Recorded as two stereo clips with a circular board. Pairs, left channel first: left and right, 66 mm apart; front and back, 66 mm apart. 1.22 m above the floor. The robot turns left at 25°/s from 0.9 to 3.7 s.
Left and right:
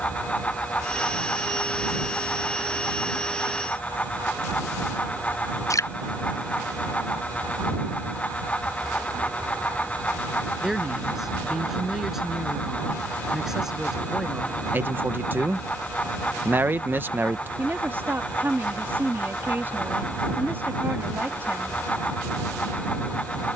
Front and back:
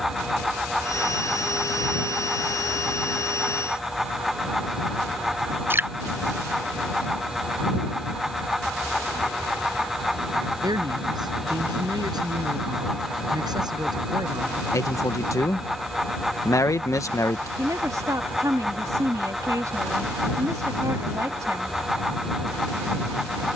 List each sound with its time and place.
5.7 s dripping: 125° left
10.6 s a man speaking: 175° right
14.7 s a man speaking: 35° right
17.6 s a woman speaking: 145° right